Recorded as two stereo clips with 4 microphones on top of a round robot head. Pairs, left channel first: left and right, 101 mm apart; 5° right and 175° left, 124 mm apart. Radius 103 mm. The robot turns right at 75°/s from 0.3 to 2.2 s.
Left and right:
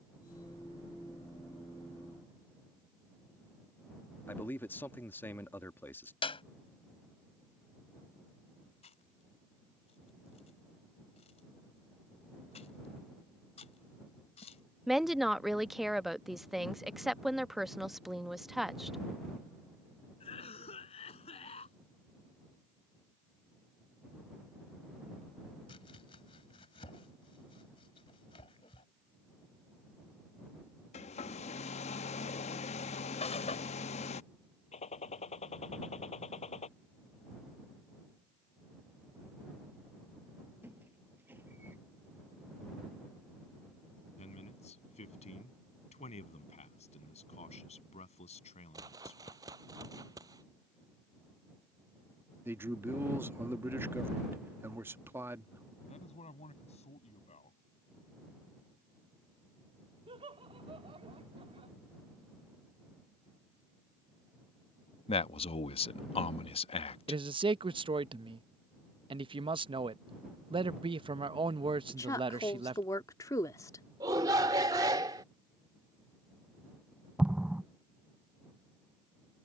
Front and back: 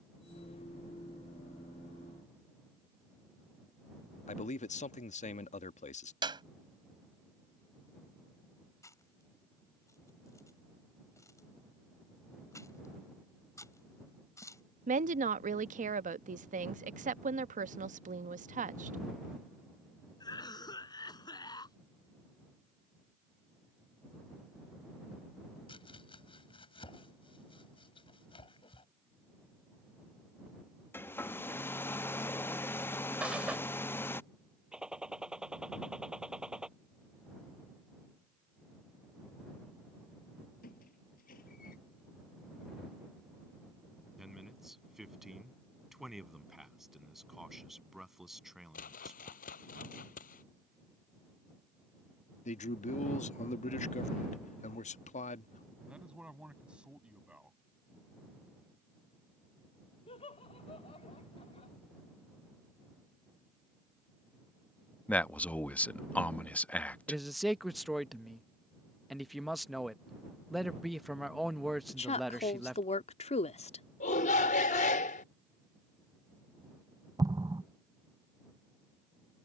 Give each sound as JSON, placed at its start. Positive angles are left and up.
{"t": 4.3, "sound": "a man speaking", "azimuth_deg": 20}
{"t": 6.2, "sound": "a clap", "azimuth_deg": 120}
{"t": 8.8, "sound": "chewing", "azimuth_deg": 60}
{"t": 14.9, "sound": "a woman speaking", "azimuth_deg": 180}
{"t": 20.2, "sound": "a cough", "azimuth_deg": 55}
{"t": 25.7, "sound": "chopping", "azimuth_deg": 45}
{"t": 30.9, "sound": "a hair dryer", "azimuth_deg": 70}
{"t": 33.2, "sound": "breathing", "azimuth_deg": 95}
{"t": 34.7, "sound": "a gunshot", "azimuth_deg": 90}
{"t": 40.6, "sound": "a squeak", "azimuth_deg": -15}
{"t": 44.2, "sound": "a man speaking", "azimuth_deg": 90}
{"t": 48.7, "sound": "a whoosh", "azimuth_deg": -25}
{"t": 52.5, "sound": "a man speaking", "azimuth_deg": -20}
{"t": 55.8, "sound": "a man speaking", "azimuth_deg": 95}
{"t": 60.1, "sound": "laughter", "azimuth_deg": -50}
{"t": 65.1, "sound": "a man speaking", "azimuth_deg": 75}
{"t": 67.1, "sound": "a man speaking", "azimuth_deg": -95}
{"t": 71.9, "sound": "a woman speaking", "azimuth_deg": 25}
{"t": 74.0, "sound": "a shout", "azimuth_deg": -30}
{"t": 77.2, "sound": "an explosion", "azimuth_deg": -160}